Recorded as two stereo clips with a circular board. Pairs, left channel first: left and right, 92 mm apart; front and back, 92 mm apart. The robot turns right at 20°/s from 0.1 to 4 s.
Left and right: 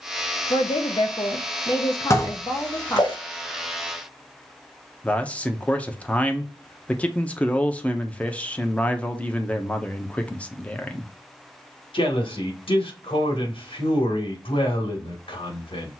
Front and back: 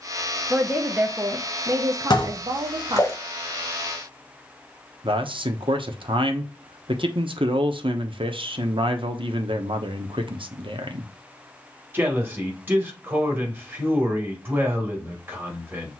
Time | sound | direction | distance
0.5 | a woman speaking | 100° left | 0.6 m
2.1 | dishes clattering | 35° left | 1.0 m
5.0 | a man speaking | 165° left | 0.7 m
11.9 | a man speaking | 110° left | 1.5 m